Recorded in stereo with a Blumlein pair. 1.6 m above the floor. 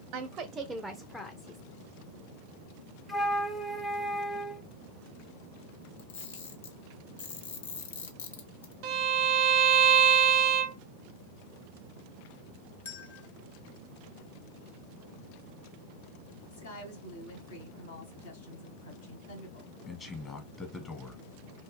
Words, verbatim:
I'm quite taken by surprise. He's... The sky was blue and free from all suggestions of approaching thunderbolt. And she knocked at the door.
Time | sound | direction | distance
0.1 | a woman speaking | 40° right | 0.6 m
3.1 | a flute | 10° left | 0.7 m
6.0 | a camera shutter | 60° left | 0.8 m
8.8 | a violin | 45° right | 0.6 m
12.8 | a bell | 55° left | 0.9 m
16.5 | a woman speaking | 65° left | 1.4 m
19.9 | a man speaking | 20° left | 1.3 m